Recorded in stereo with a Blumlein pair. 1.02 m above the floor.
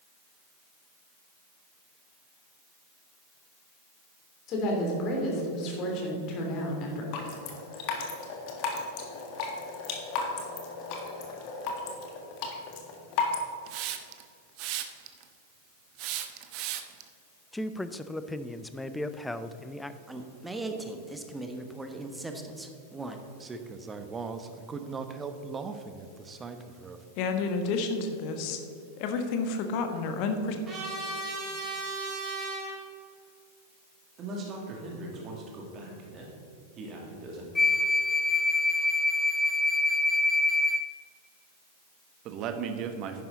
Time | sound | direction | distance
4.5 | a woman speaking | 35° left | 3 m
7.1 | dripping | 45° left | 1.6 m
13.7 | a hiss | 40° right | 0.9 m
17.5 | a man speaking | 5° left | 0.6 m
20.1 | a man speaking | 10° right | 1.1 m
23.4 | a man speaking | 15° right | 0.9 m
27.2 | a woman speaking | 45° left | 1.3 m
30.6 | a trumpet | 20° right | 3.5 m
34.2 | a man speaking | 30° right | 2 m
37.5 | a flute | 10° left | 0.5 m
42.2 | a man speaking | 35° right | 1.1 m